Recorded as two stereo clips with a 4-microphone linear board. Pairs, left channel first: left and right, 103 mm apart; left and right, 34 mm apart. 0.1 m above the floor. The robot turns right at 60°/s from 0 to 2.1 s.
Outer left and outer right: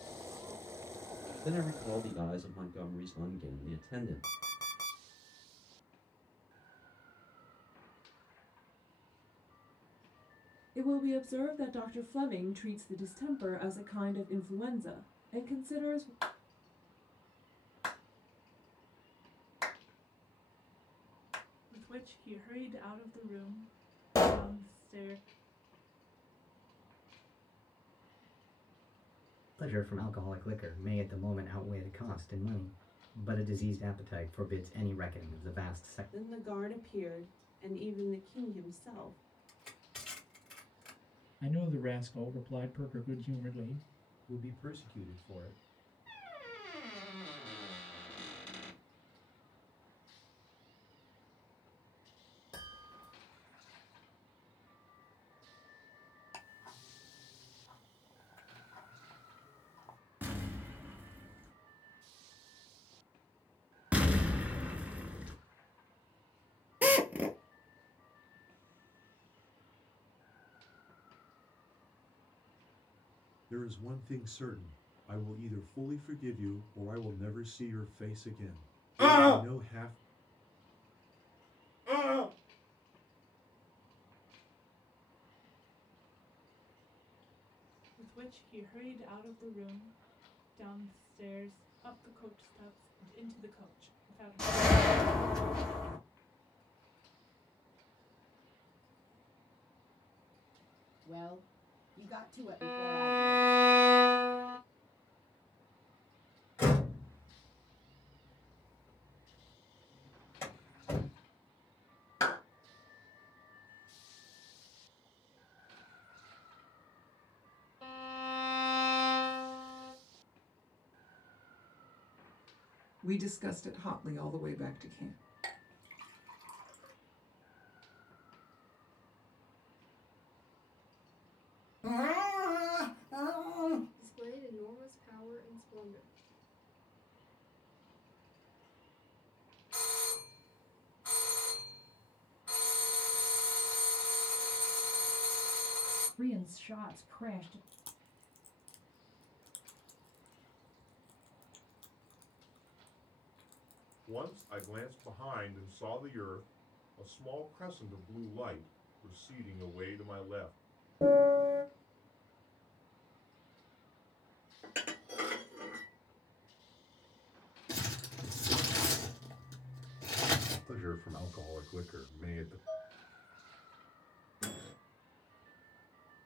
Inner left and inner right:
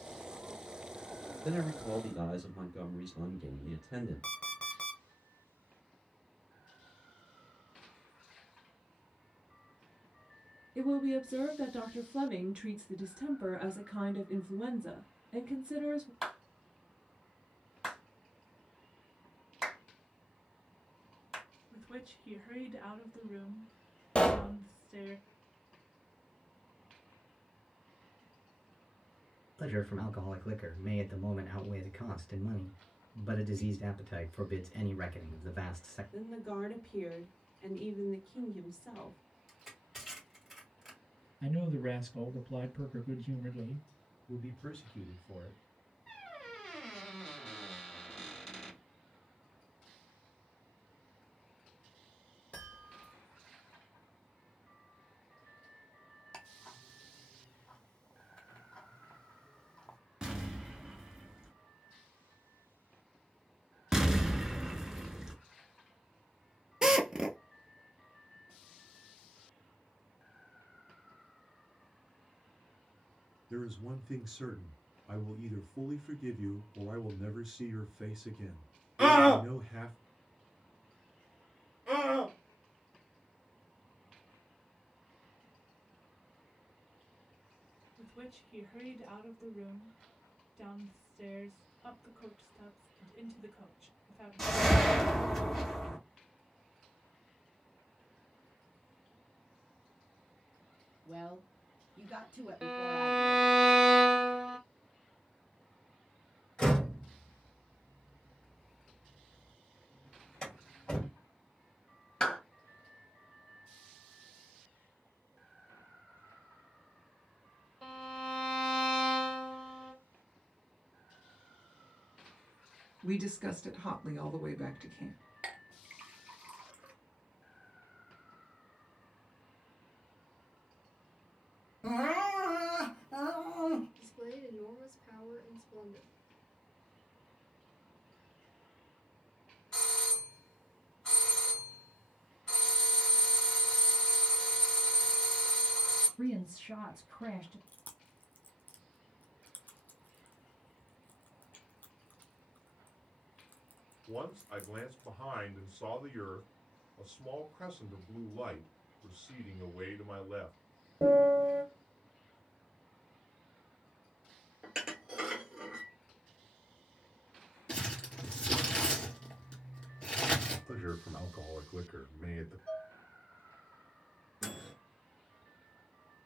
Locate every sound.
1.4 s a man speaking: 55° right, 1.3 m; by 4.3 s 15° right, 1.3 m
4.2 s an alarm clock: 30° left (ahead or behind), 1.1 m
10.8 s a woman speaking: 25° right (ahead or behind), 1.2 m
16.2 s a clap: centre (ahead or behind), 2.5 m
21.7 s a woman speaking: 20° right (ahead or behind), 1.2 m
24.1 s a pop: 30° left (ahead or behind), 0.7 m
29.6 s a man speaking: 15° left (ahead or behind), 1.1 m
36.1 s a woman speaking: 5° left (ahead or behind), 2.5 m
39.5 s crushing: centre (ahead or behind), 2.5 m
41.4 s a man speaking: centre (ahead or behind), 1.7 m
44.3 s a man speaking: 20° left (ahead or behind), 1.6 m
46.1 s a squeak: 10° left (ahead or behind), 2 m
52.5 s a chime: 35° left (ahead or behind), 2 m
56.3 s ticking: 25° left (ahead or behind), 0.8 m
60.2 s an explosion: 20° right (ahead or behind), 0.9 m
63.9 s an explosion: 15° right (ahead or behind), 0.7 m
66.8 s a drill: 15° right (ahead or behind), 0.7 m
73.5 s a man speaking: 5° right (ahead or behind), 1.1 m
79.0 s a scream: 25° right (ahead or behind), 1.8 m
81.9 s a scream: 20° right (ahead or behind), 1.4 m
88.0 s a woman speaking: 5° right (ahead or behind), 2.5 m
94.4 s a whoosh: 5° left (ahead or behind), 1.5 m
101.0 s a woman speaking: 35° right (ahead or behind), 1.8 m
102.6 s a violin: 20° right (ahead or behind), 0.6 m
106.6 s a door slam: 20° left (ahead or behind), 1.8 m
112.2 s a clap: 25° left (ahead or behind), 1.7 m
117.8 s a violin: 5° right (ahead or behind), 2.5 m
123.0 s a woman speaking: 30° right (ahead or behind), 1.2 m
125.4 s a clink: 35° right (ahead or behind), 1.0 m
131.8 s crying: 25° left (ahead or behind), 2.0 m
134.0 s a woman speaking: 15° left (ahead or behind), 1.5 m
139.7 s a doorbell: 15° left (ahead or behind), 1.9 m
146.2 s a woman speaking: 20° right (ahead or behind), 1.7 m
147.7 s chewing: 55° left (ahead or behind), 0.6 m
154.1 s a man speaking: 15° right (ahead or behind), 1.5 m
161.0 s a piano: 35° right (ahead or behind), 1.5 m
164.6 s dishes clattering: 20° right (ahead or behind), 1.2 m
167.7 s crumpling: 30° left (ahead or behind), 2 m
170.7 s a man speaking: 10° right (ahead or behind), 1.3 m
172.7 s dishes clattering: 30° left (ahead or behind), 1.1 m
174.4 s a microwave: 5° left (ahead or behind), 0.9 m